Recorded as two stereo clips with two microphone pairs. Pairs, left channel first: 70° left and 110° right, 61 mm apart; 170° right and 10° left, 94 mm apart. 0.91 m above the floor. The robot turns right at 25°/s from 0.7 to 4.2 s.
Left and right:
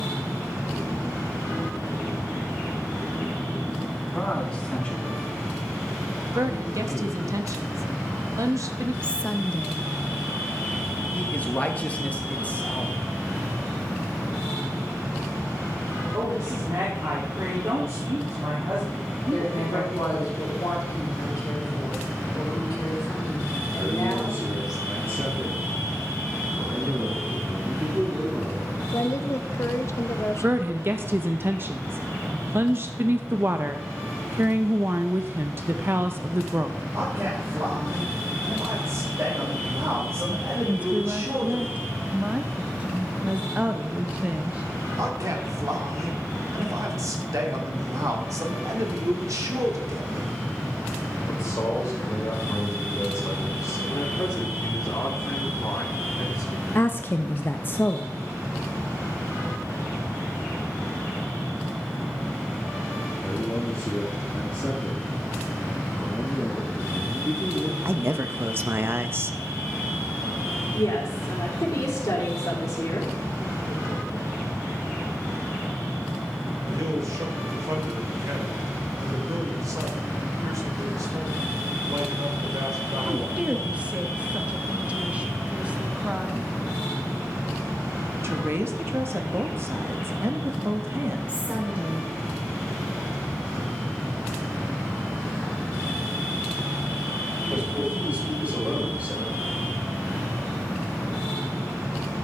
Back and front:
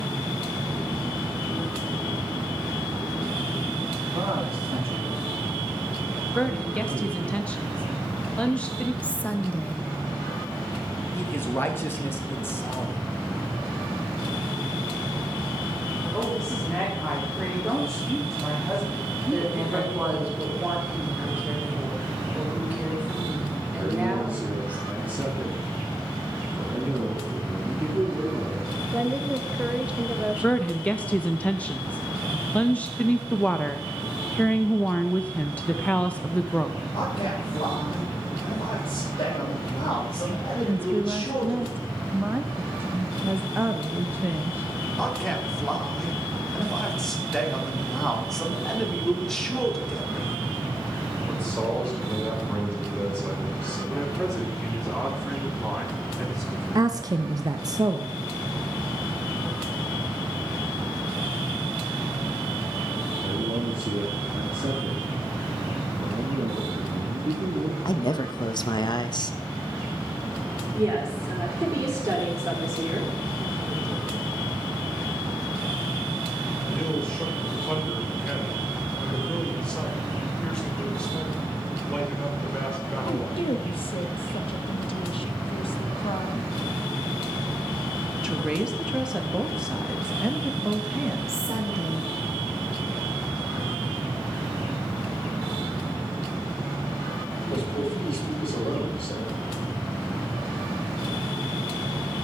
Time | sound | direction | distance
4.1 | a man speaking | 5° right | 5.5 m
6.3 | a woman speaking | 95° right | 1.0 m
9.0 | a woman speaking | 130° left | 0.6 m
11.1 | a man speaking | 130° left | 1.5 m
16.1 | a woman speaking | 90° right | 2.5 m
19.3 | a woman speaking | 85° left | 4 m
23.8 | a man speaking | 65° right | 2 m
28.9 | a woman speaking | 85° left | 0.7 m
30.4 | a woman speaking | 105° right | 0.5 m
36.9 | a man speaking | 150° right | 6 m
40.7 | a woman speaking | 55° right | 0.7 m
45.0 | a man speaking | 85° right | 2 m
51.3 | a man speaking | 85° left | 3.5 m
53.9 | a man speaking | 100° left | 2.5 m
56.8 | a woman speaking | 35° left | 0.5 m
63.2 | a man speaking | 10° left | 1.4 m
67.8 | a man speaking | 150° right | 0.8 m
70.7 | a woman speaking | 65° left | 3.5 m
76.7 | a man speaking | 90° right | 3 m
83.0 | a woman speaking | 175° right | 0.9 m
88.2 | a woman speaking | 70° right | 1.3 m
91.3 | a woman speaking | 45° right | 3.5 m
97.4 | a man speaking | 170° right | 4.5 m